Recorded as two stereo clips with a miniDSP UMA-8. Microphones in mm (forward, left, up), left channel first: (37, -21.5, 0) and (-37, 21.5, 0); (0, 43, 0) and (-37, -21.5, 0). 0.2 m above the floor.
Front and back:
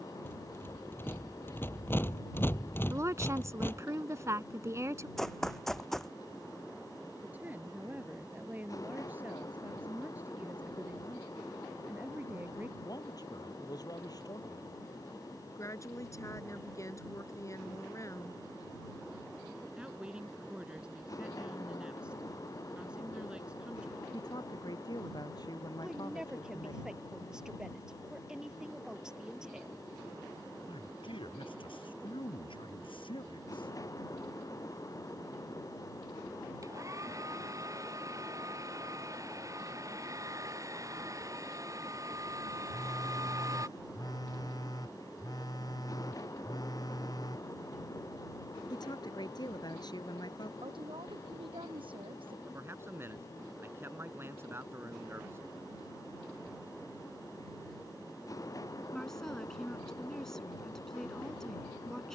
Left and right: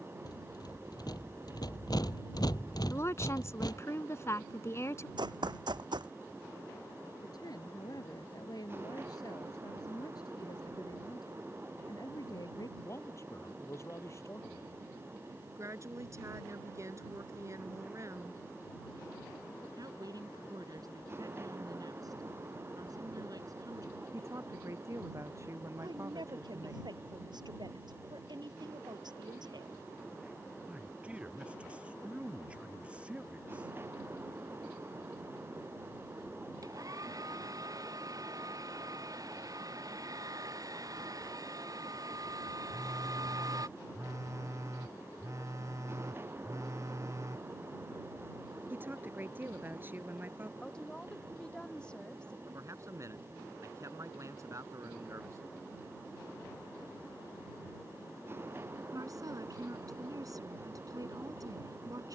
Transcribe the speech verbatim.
The Lord Chancellor proved the fact that the heir to... The tin, however, that lay in the large cells found as much to eat as it could eat, and every day a great Washburn was rather startling. Gradually, Tad now began to work the animal around. Without waiting for orders, he sat down in the nest, crossing their legs comfortably. He talked a great deal about you when my father... I never can be thankful, Mister Bennet, for anything about the entail. My dear Mister Scrooge, are you serious? He talked a great deal about you when my father... I'll do all that can be done, sir. For perhaps a minute, I kept my glance about the room nervously. Marcella came up to the nursery and played all day, watching.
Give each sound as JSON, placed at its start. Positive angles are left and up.
{"t": 0.2, "sound": "a rattle", "azimuth_deg": 35}
{"t": 2.9, "sound": "a woman speaking", "azimuth_deg": 105}
{"t": 5.2, "sound": "running footsteps", "azimuth_deg": -115}
{"t": 7.2, "sound": "a woman speaking", "azimuth_deg": 80}
{"t": 12.8, "sound": "a man speaking", "azimuth_deg": 10}
{"t": 15.6, "sound": "a woman speaking", "azimuth_deg": -75}
{"t": 19.7, "sound": "a woman speaking", "azimuth_deg": -130}
{"t": 24.1, "sound": "a woman speaking", "azimuth_deg": -70}
{"t": 25.8, "sound": "a woman speaking", "azimuth_deg": -125}
{"t": 30.7, "sound": "a man speaking", "azimuth_deg": -45}
{"t": 36.6, "sound": "a hair dryer", "azimuth_deg": -160}
{"t": 42.7, "sound": "a phone buzzing", "azimuth_deg": -70}
{"t": 48.7, "sound": "a woman speaking", "azimuth_deg": -60}
{"t": 50.6, "sound": "a woman speaking", "azimuth_deg": 140}
{"t": 52.5, "sound": "a man speaking", "azimuth_deg": -155}
{"t": 58.9, "sound": "a woman speaking", "azimuth_deg": -110}